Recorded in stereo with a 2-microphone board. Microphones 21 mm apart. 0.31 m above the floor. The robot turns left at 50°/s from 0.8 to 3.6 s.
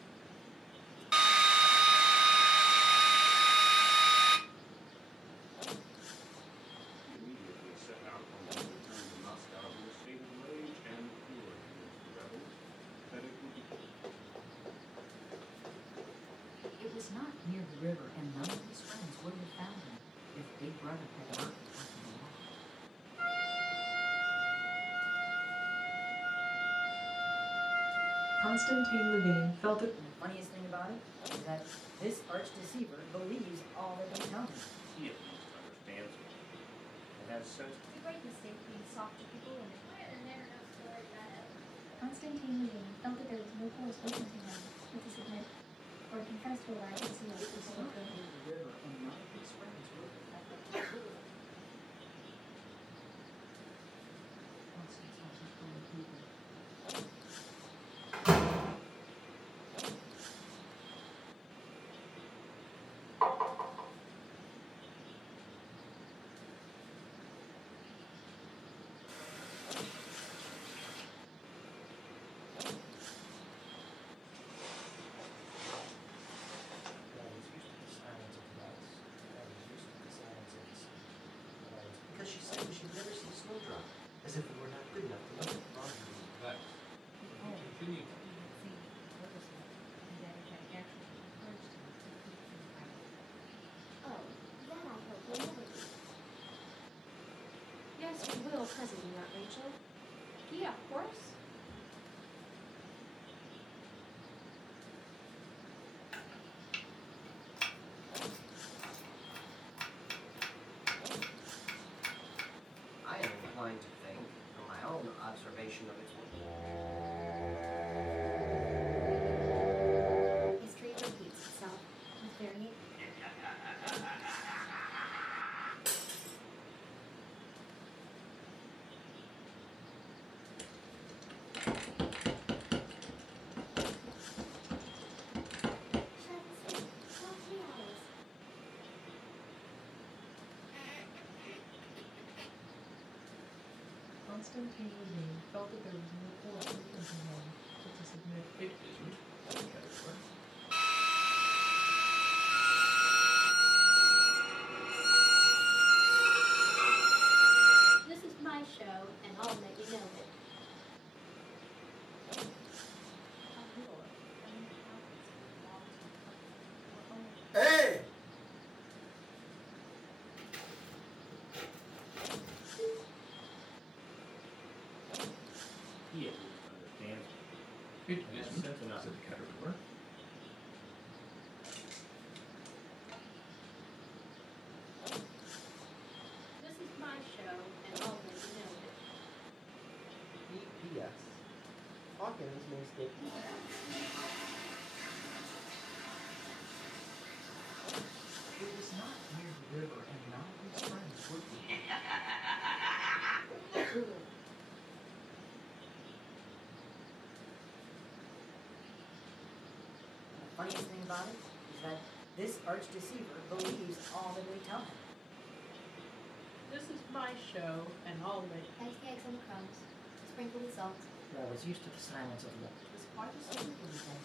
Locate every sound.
1.1 s a drill: 50° right, 0.7 m; by 4.4 s 175° right, 0.7 m
7.1 s a man speaking: 20° right (ahead or behind), 1.3 m
13.7 s running footsteps: 25° left (ahead or behind), 2 m; by 16.7 s 20° left (ahead or behind), 4.5 m
16.8 s a woman speaking: 10° right (ahead or behind), 2.5 m
23.2 s a trumpet: 5° left (ahead or behind), 3.5 m
28.4 s a woman speaking: centre (ahead or behind), 2.5 m
30.0 s a man speaking: 30° right (ahead or behind), 1.2 m
35.0 s a man speaking: 25° right (ahead or behind), 1.3 m
37.9 s a woman speaking: 15° right (ahead or behind), 1.1 m
39.9 s a woman speaking: 10° right (ahead or behind), 2 m
42.0 s a woman speaking: 35° right (ahead or behind), 2.5 m
47.4 s a woman speaking: 40° right (ahead or behind), 1.4 m
50.5 s a sneeze: 5° left (ahead or behind), 3 m
54.7 s a woman speaking: 10° right (ahead or behind), 2.5 m
58.1 s a door slam: 35° right (ahead or behind), 1.5 m
63.2 s tapping: 50° right (ahead or behind), 1.7 m
69.1 s a running tap: 10° right (ahead or behind), 2.5 m
74.2 s footsteps: 5° left (ahead or behind), 3.5 m; by 77.0 s 15° right (ahead or behind), 1.9 m
77.1 s a man speaking: 15° right (ahead or behind), 0.9 m
82.1 s a man speaking: 25° right (ahead or behind), 2 m
85.7 s a man speaking: centre (ahead or behind), 2.5 m
87.2 s a woman speaking: 5° left (ahead or behind), 1.4 m
94.0 s a woman speaking: 5° right (ahead or behind), 1.4 m
98.0 s a woman speaking: 20° left (ahead or behind), 3 m
101.7 s a cupboard door: centre (ahead or behind), 1.4 m
106.1 s chopping: 30° left (ahead or behind), 1.1 m
113.0 s a man speaking: 20° left (ahead or behind), 3 m
116.3 s singing: 15° left (ahead or behind), 2.5 m
120.6 s a woman speaking: 30° right (ahead or behind), 1.5 m
122.8 s laughter: 20° right (ahead or behind), 1.7 m
125.8 s breaking glass: 20° right (ahead or behind), 1.5 m
130.6 s a rattle: 25° right (ahead or behind), 1.0 m
136.2 s a woman speaking: 10° left (ahead or behind), 3 m
140.6 s a squeak: 5° left (ahead or behind), 3 m
144.2 s a woman speaking: 40° left (ahead or behind), 1.0 m
148.6 s a man speaking: 15° right (ahead or behind), 1.4 m
150.7 s a drill: 55° right (ahead or behind), 1.6 m
152.5 s a violin: centre (ahead or behind), 2.5 m
158.1 s a woman speaking: 5° left (ahead or behind), 2.5 m
163.4 s a woman speaking: 35° right (ahead or behind), 2 m
167.5 s a shout: 15° right (ahead or behind), 0.9 m
170.4 s scissors: 70° right (ahead or behind), 1.4 m
172.8 s a cowbell: 40° right (ahead or behind), 2 m
176.1 s a man speaking: 20° right (ahead or behind), 2 m
178.1 s a man speaking: 35° left (ahead or behind), 2.5 m
181.6 s crushing: 30° right (ahead or behind), 0.9 m
186.6 s a woman speaking: 15° left (ahead or behind), 2 m
190.5 s a man speaking: 15° left (ahead or behind), 1.0 m
193.2 s a toilet flushing: 10° left (ahead or behind), 2 m
198.6 s a woman speaking: 55° right (ahead or behind), 1.5 m
201.5 s laughter: 30° right (ahead or behind), 1.4 m
203.5 s a sneeze: 20° left (ahead or behind), 2 m
210.3 s a man speaking: 5° left (ahead or behind), 1.2 m
216.7 s a woman speaking: 15° left (ahead or behind), 1.0 m
218.8 s a woman speaking: 20° right (ahead or behind), 1.9 m
221.3 s a man speaking: 30° left (ahead or behind), 3 m
222.8 s a woman speaking: 15° right (ahead or behind), 2 m